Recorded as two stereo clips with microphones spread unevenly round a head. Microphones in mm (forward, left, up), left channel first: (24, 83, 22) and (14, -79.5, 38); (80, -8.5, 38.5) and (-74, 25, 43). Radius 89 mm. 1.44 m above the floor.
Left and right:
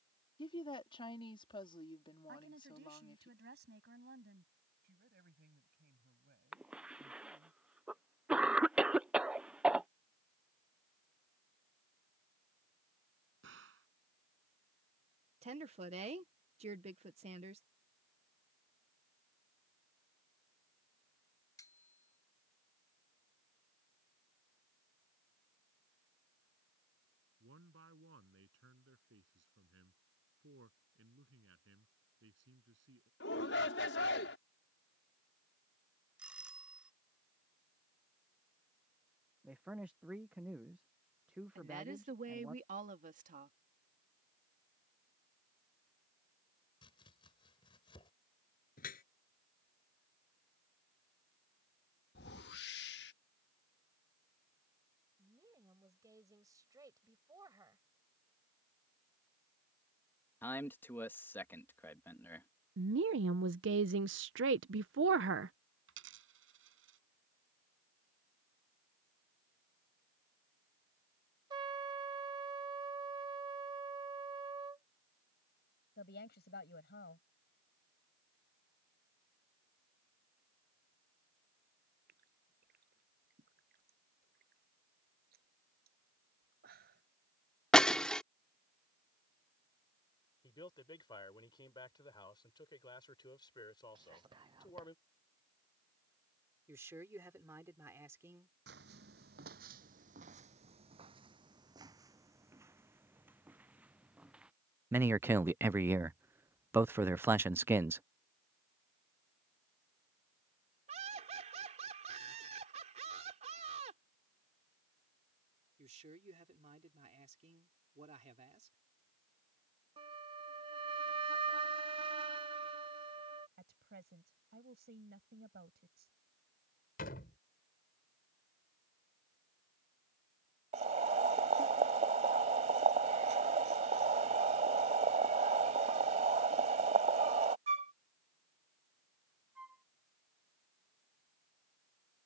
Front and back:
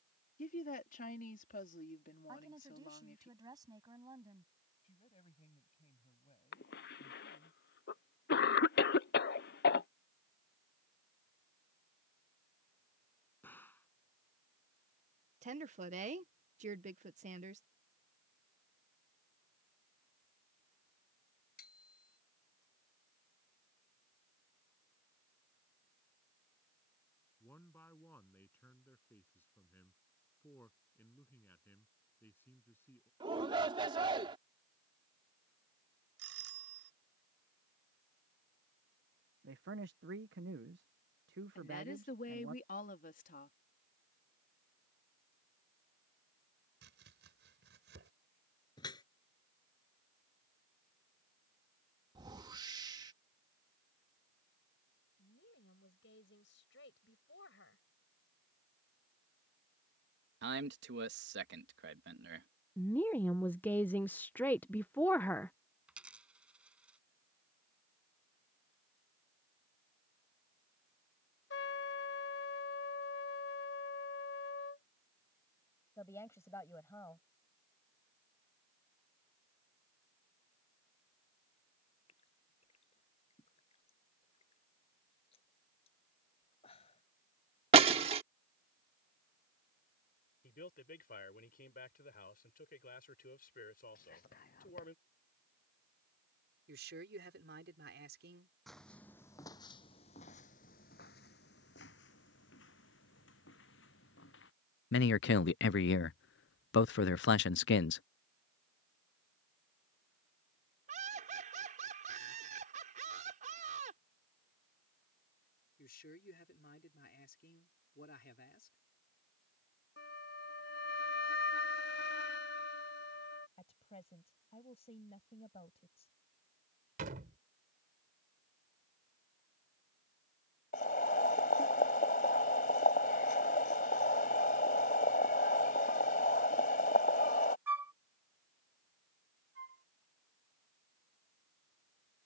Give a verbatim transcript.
give you that Chinese puzzle you've been wanting so long. I can introduce you to a dressmaker in London. She read everything that came her way. Tenderfoot, eh? Jeered Bigfoot Sanders. One by one they turned their faces from him, for, in looking at him, they seemed to see... They furnished three canoes, two for baggage... That is the way we all of us talk. Miriam was gazing straight before her. Timed to a second, cried Ventnor. Miriam was gazing straight before her. They'll be anxious about you at home. He built a big fire when he came back to the house and took a glass or two of spirits also to warm him. You sure you haven't minded my asking? Many are killed every year, both for their flesh and skins. You sure you haven't minded my asking what I have asked? At present, I will say nothing about it.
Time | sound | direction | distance
0.4 | a woman speaking | 25° left | ?
2.3 | a woman speaking | 125° right | ?
4.8 | a man speaking | 65° right | ?
6.5 | a cough | 10° right | ?
13.4 | a gunshot | 90° right | ?
15.4 | a woman speaking | 150° right | ?
21.6 | a bicycle bell | 15° left | ?
27.4 | a man speaking | 90° right | ?
33.2 | a shout | 105° left | ?
36.2 | a doorbell | 175° right | ?
39.4 | a man speaking | 175° right | ?
41.5 | a woman speaking | 55° right | ?
46.8 | chopping | 150° left | ?
48.8 | dripping | 50° left | ?
52.1 | a whoosh | 105° left | ?
55.2 | a woman speaking | 25° right | ?
60.4 | a man speaking | 165° left | ?
62.8 | a woman speaking | 95° right | ?
65.9 | a dropped coin | 110° right | ?
71.5 | a trumpet | 30° right | ?
76.0 | a woman speaking | 60° left | ?
82.1 | a gasp | 70° right | ?
87.7 | breaking glass | straight behind | ?
90.4 | a man speaking | 20° left | ?
94.0 | whispering | 30° right | ?
96.7 | a man speaking | 170° right | ?
98.7 | footsteps | 105° right | ?
104.9 | a man speaking | 15° right | ?
110.9 | laughter | 145° right | ?
115.8 | a man speaking | 45° right | ?
120.0 | a flute | 40° right | ?
123.6 | a woman speaking | 70° right | ?
127.0 | a door slam | 130° left | ?
130.7 | boiling | 55° right | ?
137.7 | a flute | 120° right | ?
139.6 | a flute | 175° right | ?